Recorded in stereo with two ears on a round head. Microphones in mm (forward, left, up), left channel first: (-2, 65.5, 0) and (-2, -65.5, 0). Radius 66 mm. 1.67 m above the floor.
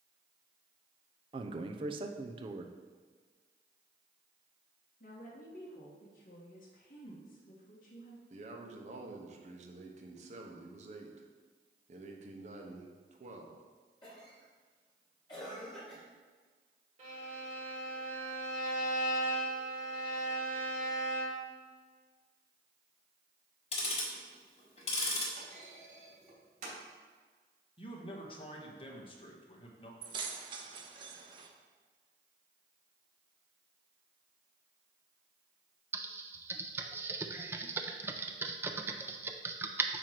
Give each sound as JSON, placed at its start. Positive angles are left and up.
{"t": 1.3, "sound": "a man speaking", "side_deg": -35, "distance_m": 0.7}
{"t": 5.0, "sound": "a woman speaking", "side_deg": 60, "distance_m": 1.6}
{"t": 8.3, "sound": "a man speaking", "side_deg": -50, "distance_m": 1.2}
{"t": 14.0, "sound": "a cough", "side_deg": 30, "distance_m": 2.5}
{"t": 17.0, "sound": "a violin", "side_deg": -50, "distance_m": 3.0}
{"t": 23.7, "sound": "ticking", "side_deg": 45, "distance_m": 1.9}
{"t": 25.4, "sound": "a clunk", "side_deg": -60, "distance_m": 3.0}
{"t": 27.8, "sound": "a man speaking", "side_deg": 35, "distance_m": 1.3}
{"t": 30.0, "sound": "keys jangling", "side_deg": -30, "distance_m": 0.9}
{"t": 35.9, "sound": "typing on a keyboard", "side_deg": -15, "distance_m": 0.6}